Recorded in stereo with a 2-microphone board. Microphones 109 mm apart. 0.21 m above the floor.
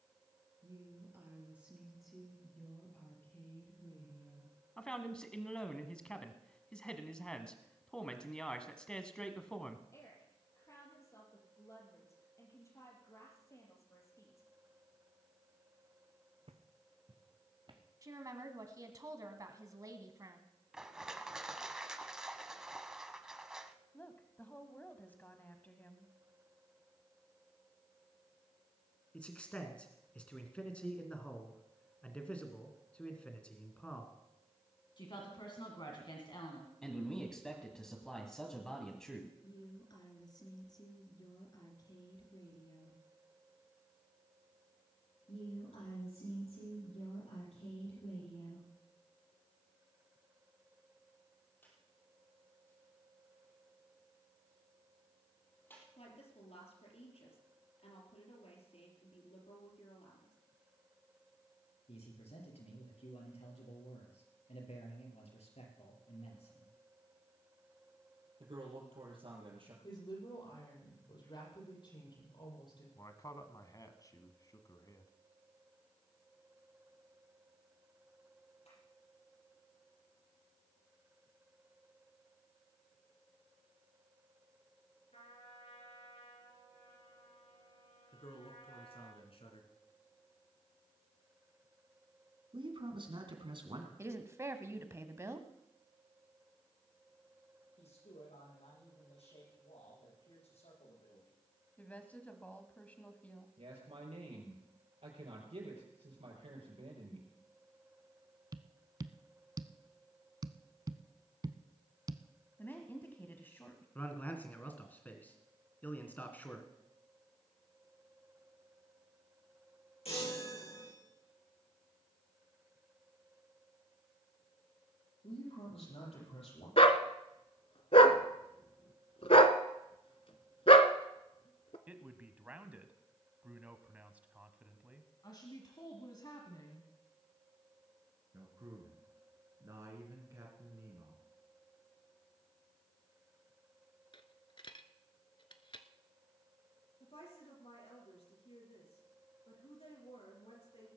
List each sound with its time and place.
0.6 s a woman speaking: 30° right (ahead or behind), 3.5 m; by 4.6 s 35° left (ahead or behind), 5 m
4.8 s a man speaking: 10° left (ahead or behind), 1.3 m
9.9 s a woman speaking: 30° left (ahead or behind), 5 m
16.5 s footsteps: 65° right (ahead or behind), 1.0 m; by 17.8 s 45° right (ahead or behind), 2 m
18.0 s a woman speaking: 30° right (ahead or behind), 1.6 m
20.7 s crushing: 5° right (ahead or behind), 0.8 m
23.9 s a woman speaking: 15° left (ahead or behind), 1.0 m
29.1 s a man speaking: 10° left (ahead or behind), 2.0 m
35.0 s a woman speaking: 45° left (ahead or behind), 2 m
36.8 s a man speaking: 5° left (ahead or behind), 1.7 m
39.4 s a woman speaking: 40° left (ahead or behind), 3 m
45.3 s a woman speaking: 70° left (ahead or behind), 7.5 m
51.6 s a squeak: 20° left (ahead or behind), 4.5 m
56.0 s a woman speaking: 70° left (ahead or behind), 5.5 m
61.9 s a man speaking: 75° left (ahead or behind), 4.5 m
68.4 s a man speaking: 55° right (ahead or behind), 5.5 m
69.8 s a woman speaking: 45° left (ahead or behind), 7 m
73.0 s a man speaking: 35° left (ahead or behind), 1.3 m
78.7 s tapping: 75° left (ahead or behind), 6.5 m
85.1 s a trumpet: 75° left (ahead or behind), 8 m
88.1 s a man speaking: 60° left (ahead or behind), 3 m
92.5 s a man speaking: 50° right (ahead or behind), 2.5 m
94.0 s a woman speaking: 25° right (ahead or behind), 1.0 m
97.8 s a man speaking: 80° left, 8 m
101.8 s a woman speaking: 15° left (ahead or behind), 1.5 m
103.6 s a man speaking: 70° right (ahead or behind), 5.5 m
108.5 s tapping: 35° right (ahead or behind), 0.6 m
112.6 s a woman speaking: 20° left (ahead or behind), 1.2 m
114.0 s a man speaking: 15° left (ahead or behind), 2 m
120.0 s a chime: 65° left (ahead or behind), 7.5 m
125.2 s a man speaking: 65° left (ahead or behind), 7 m
126.8 s a dog barking: 60° left (ahead or behind), 0.9 m
131.9 s a man speaking: 15° right (ahead or behind), 1.1 m
135.2 s a woman speaking: 40° left (ahead or behind), 1.6 m
138.3 s a man speaking: 30° right (ahead or behind), 2 m
144.1 s a dropped coin: 50° left (ahead or behind), 0.8 m
147.0 s a woman speaking: 65° left (ahead or behind), 3.5 m